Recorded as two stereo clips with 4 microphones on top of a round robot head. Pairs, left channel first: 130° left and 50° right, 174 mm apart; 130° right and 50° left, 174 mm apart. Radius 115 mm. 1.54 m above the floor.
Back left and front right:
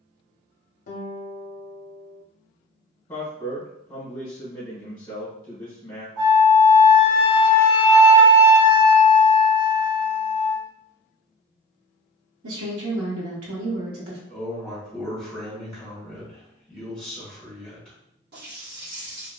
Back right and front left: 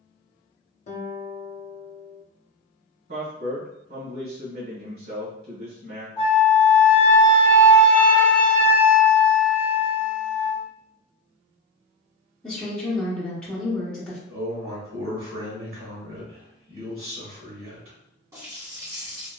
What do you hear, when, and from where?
0.9 s a guitar: 175° left, 0.6 m
3.1 s a man speaking: 55° left, 1.3 m
6.2 s a flute: 15° left, 1.8 m
12.4 s a woman speaking: 45° right, 0.8 m
14.3 s a man speaking: 45° left, 1.4 m
18.3 s a running tap: 25° right, 0.9 m